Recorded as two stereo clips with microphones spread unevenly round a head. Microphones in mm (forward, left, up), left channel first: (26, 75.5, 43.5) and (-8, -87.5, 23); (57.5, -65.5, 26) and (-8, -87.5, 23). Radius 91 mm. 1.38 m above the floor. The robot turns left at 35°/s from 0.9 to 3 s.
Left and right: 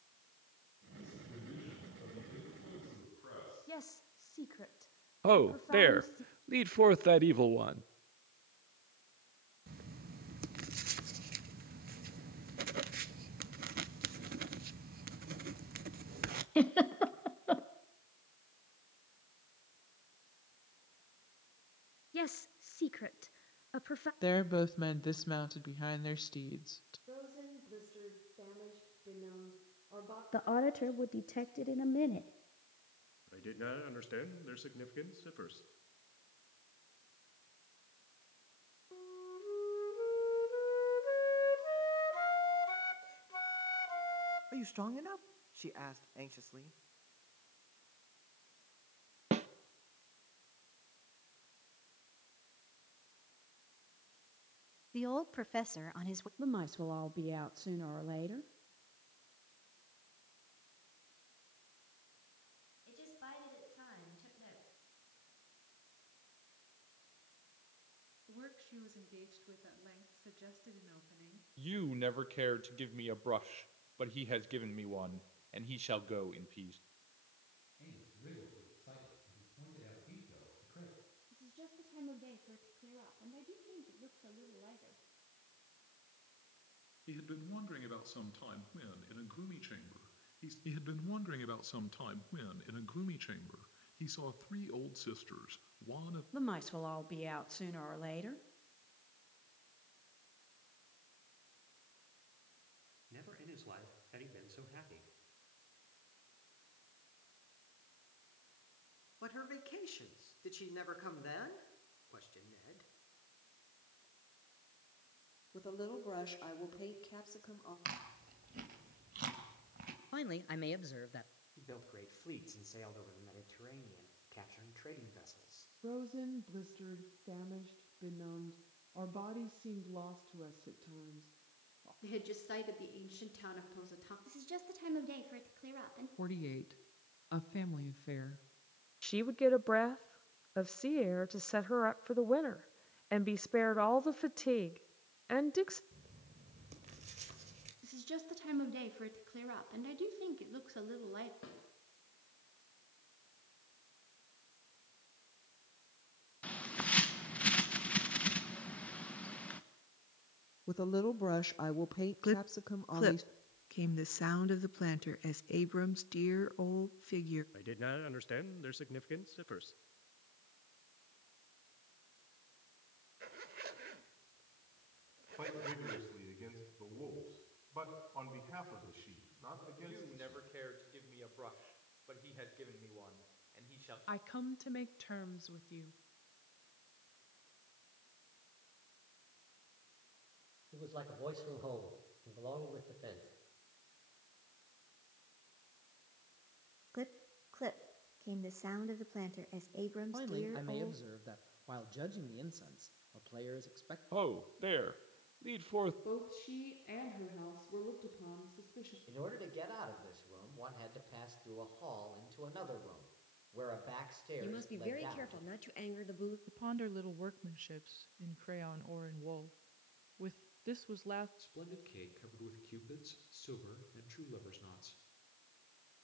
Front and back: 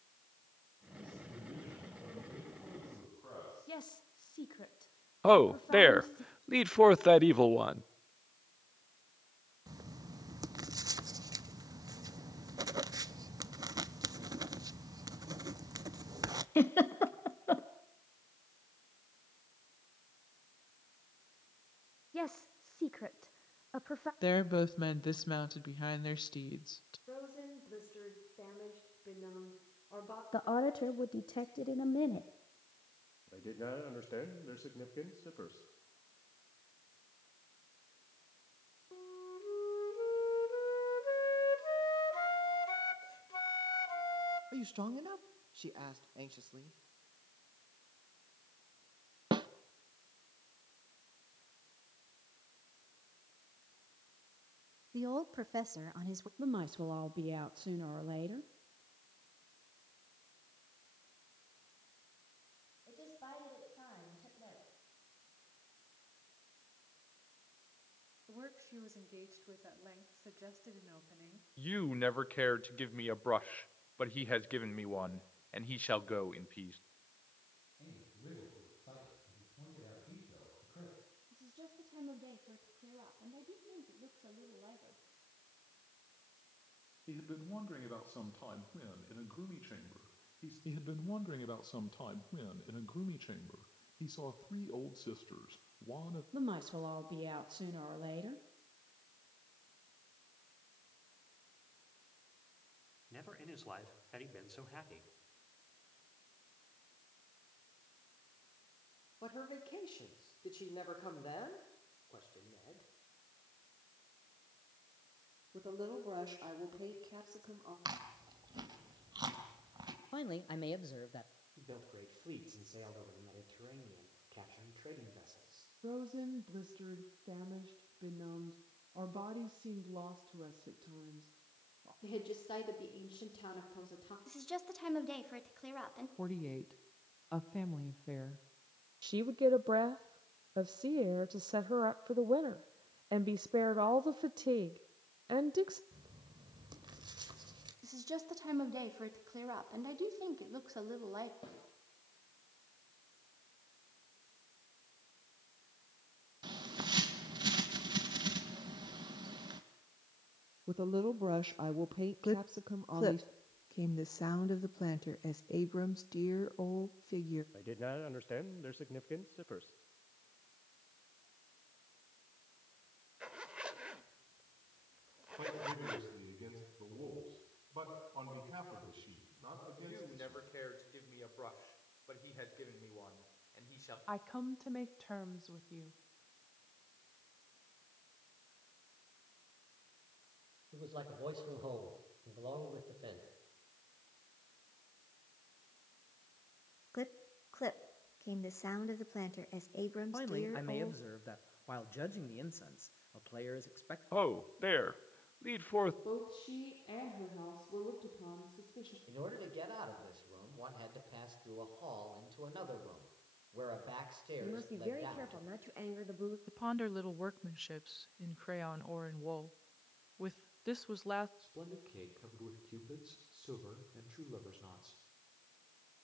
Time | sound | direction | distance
0.9 | a man speaking | 160° left | 9.5 m
3.7 | a woman speaking | 10° left | 1.9 m
5.2 | a man speaking | 80° right | 0.5 m
9.7 | writing | 130° right | 0.9 m
16.6 | a giggle | 15° left | 0.8 m
22.1 | a woman speaking | 105° left | 0.6 m
24.2 | a woman speaking | 15° left | 0.8 m
27.1 | a woman speaking | 35° right | 5.5 m
30.3 | a woman speaking | 30° left | 1.1 m
33.3 | a man speaking | 85° left | 3 m
38.9 | a flute | 15° left | 2.0 m
44.5 | a man speaking | straight behind | 1.2 m
49.3 | a snare drum | 155° right | 0.6 m
54.9 | a woman speaking | 165° left | 0.8 m
56.4 | a woman speaking | 170° right | 0.7 m
62.9 | a woman speaking | 85° left | 9 m
68.3 | a woman speaking | 115° right | 4 m
71.6 | a man speaking | 50° right | 1.2 m
77.8 | a man speaking | 40° left | 9 m
81.3 | a woman speaking | 160° right | 3.5 m
87.1 | a man speaking | 95° left | 3.5 m
90.7 | a man speaking | 75° left | 1.3 m
96.3 | a woman speaking | 165° left | 1.9 m
103.1 | a man speaking | 70° right | 4.5 m
109.2 | a man speaking | 70° left | 3.5 m
115.5 | a woman speaking | 145° left | 4.5 m
117.8 | chewing | 145° right | 3 m
120.1 | a man speaking | 50° left | 1.0 m
121.6 | a man speaking | 150° left | 4 m
125.8 | a woman speaking | 165° right | 1.7 m
132.0 | a woman speaking | 55° left | 4 m
134.3 | a woman speaking | 65° right | 3.5 m
136.2 | a woman speaking | 105° left | 1.1 m
139.0 | a woman speaking | 160° left | 0.5 m
145.9 | writing | 155° right | 3 m
147.8 | a woman speaking | 125° right | 3 m
151.4 | a snare drum | 75° left | 7 m
156.4 | a bird | 160° left | 1.5 m
160.7 | a woman speaking | 145° left | 0.5 m
162.2 | a woman speaking | 75° left | 0.6 m
167.5 | a man speaking | 95° left | 0.8 m
173.2 | a zipper | 90° right | 1.3 m
175.4 | a man speaking | straight behind | 10 m
179.8 | a man speaking | 25° right | 5.5 m
184.1 | a woman speaking | 110° left | 1.2 m
190.7 | a man speaking | 170° right | 5.5 m
196.9 | a woman speaking | 30° right | 1.8 m
200.1 | a man speaking | 40° right | 1.7 m
204.1 | a man speaking | 45° right | 1.3 m
206.1 | a woman speaking | 40° left | 4 m
209.1 | a man speaking | 170° right | 5 m
214.4 | a woman speaking | 130° left | 2 m
216.5 | a woman speaking | 75° right | 0.8 m
221.4 | a man speaking | 115° left | 4.5 m